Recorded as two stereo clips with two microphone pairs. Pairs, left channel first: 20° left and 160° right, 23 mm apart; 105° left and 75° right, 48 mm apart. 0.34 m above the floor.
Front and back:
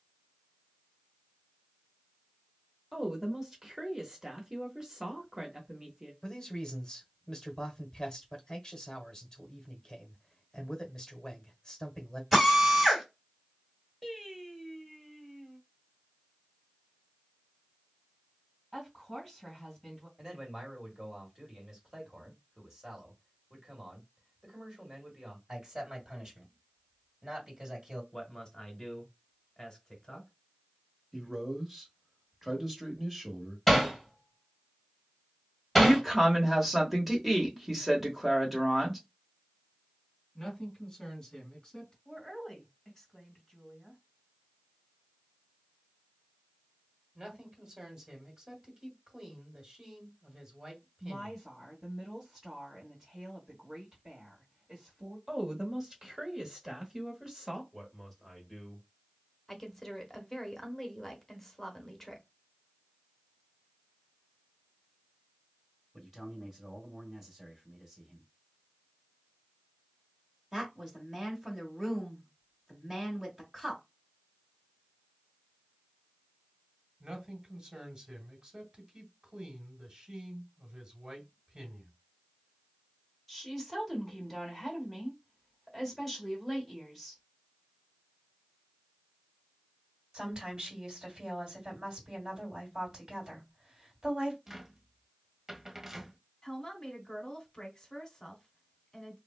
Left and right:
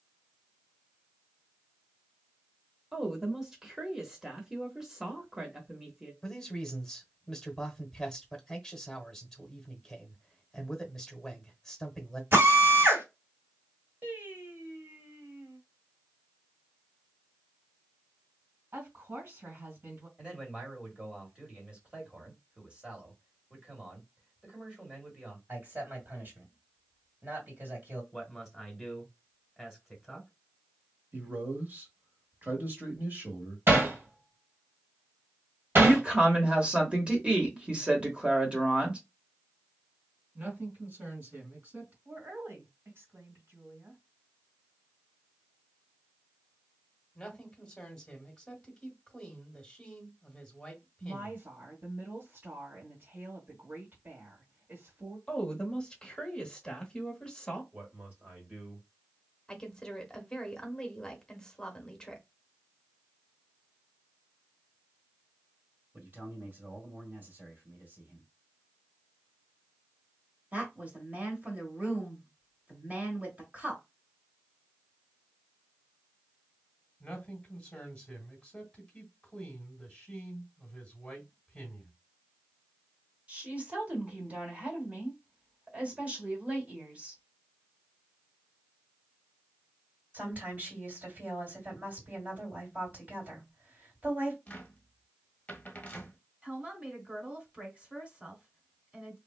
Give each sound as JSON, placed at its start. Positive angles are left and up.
{"t": 2.9, "sound": "a woman speaking", "azimuth_deg": -135, "distance_m": 0.8}
{"t": 6.2, "sound": "a man speaking", "azimuth_deg": 30, "distance_m": 1.0}
{"t": 12.3, "sound": "a drill", "azimuth_deg": -80, "distance_m": 2.0}
{"t": 14.0, "sound": "singing", "azimuth_deg": -85, "distance_m": 1.7}
{"t": 18.7, "sound": "a woman speaking", "azimuth_deg": -65, "distance_m": 2.0}
{"t": 20.2, "sound": "a man speaking", "azimuth_deg": -130, "distance_m": 1.7}
{"t": 25.5, "sound": "a man speaking", "azimuth_deg": -110, "distance_m": 2.0}
{"t": 28.1, "sound": "a man speaking", "azimuth_deg": 0, "distance_m": 1.5}
{"t": 31.1, "sound": "a man speaking", "azimuth_deg": -95, "distance_m": 1.3}
{"t": 33.7, "sound": "hammering", "azimuth_deg": -65, "distance_m": 2.0}
{"t": 35.8, "sound": "a woman speaking", "azimuth_deg": -85, "distance_m": 0.9}
{"t": 40.4, "sound": "a man speaking", "azimuth_deg": -50, "distance_m": 1.5}
{"t": 42.0, "sound": "a woman speaking", "azimuth_deg": -70, "distance_m": 1.9}
{"t": 47.1, "sound": "a man speaking", "azimuth_deg": 170, "distance_m": 1.3}
{"t": 51.0, "sound": "a woman speaking", "azimuth_deg": -105, "distance_m": 1.3}
{"t": 55.3, "sound": "a woman speaking", "azimuth_deg": 150, "distance_m": 1.1}
{"t": 57.7, "sound": "a man speaking", "azimuth_deg": -65, "distance_m": 1.5}
{"t": 59.5, "sound": "a woman speaking", "azimuth_deg": 70, "distance_m": 0.8}
{"t": 65.9, "sound": "a man speaking", "azimuth_deg": -85, "distance_m": 1.8}
{"t": 70.5, "sound": "a woman speaking", "azimuth_deg": -110, "distance_m": 1.7}
{"t": 77.0, "sound": "a man speaking", "azimuth_deg": 170, "distance_m": 1.4}
{"t": 83.3, "sound": "a woman speaking", "azimuth_deg": -65, "distance_m": 1.5}
{"t": 90.1, "sound": "a woman speaking", "azimuth_deg": -110, "distance_m": 2.0}
{"t": 94.5, "sound": "a cupboard door", "azimuth_deg": 140, "distance_m": 0.8}
{"t": 96.4, "sound": "a woman speaking", "azimuth_deg": -20, "distance_m": 1.1}